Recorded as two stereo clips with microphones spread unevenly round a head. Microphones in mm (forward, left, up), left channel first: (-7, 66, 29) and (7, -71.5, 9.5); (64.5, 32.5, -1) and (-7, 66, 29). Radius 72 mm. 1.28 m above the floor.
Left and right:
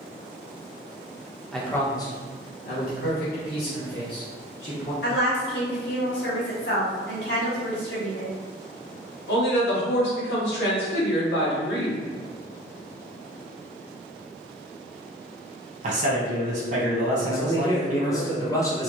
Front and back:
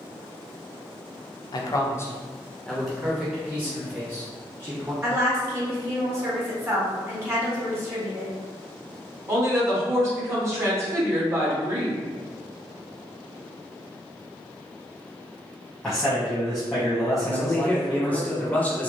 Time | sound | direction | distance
1.5 | a man speaking | 10° left | 0.8 m
5.0 | a woman speaking | 100° left | 1.7 m
9.3 | a woman speaking | 105° left | 1.8 m
15.8 | a man speaking | 100° right | 1.1 m
17.2 | a man speaking | 30° left | 1.0 m